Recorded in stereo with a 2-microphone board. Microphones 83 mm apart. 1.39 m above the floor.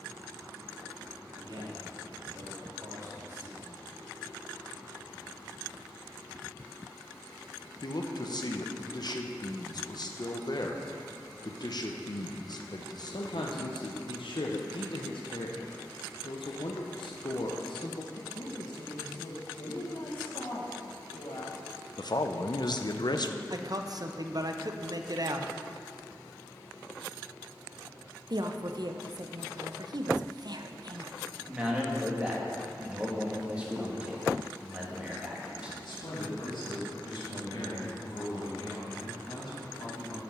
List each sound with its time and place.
1.4 s a man speaking: 65° right (ahead or behind), 2.5 m; by 3.7 s 30° right (ahead or behind), 2.5 m
7.8 s a man speaking: 55° left (ahead or behind), 0.8 m
13.1 s a man speaking: 85° left, 0.7 m
18.1 s a woman speaking: 65° left (ahead or behind), 1.5 m
22.0 s a man speaking: 60° left (ahead or behind), 0.6 m
23.5 s a man speaking: 50° right (ahead or behind), 0.6 m
28.3 s a woman speaking: 55° right (ahead or behind), 0.6 m
31.5 s a man speaking: 15° right (ahead or behind), 1.6 m
35.9 s a man speaking: 70° left (ahead or behind), 2.5 m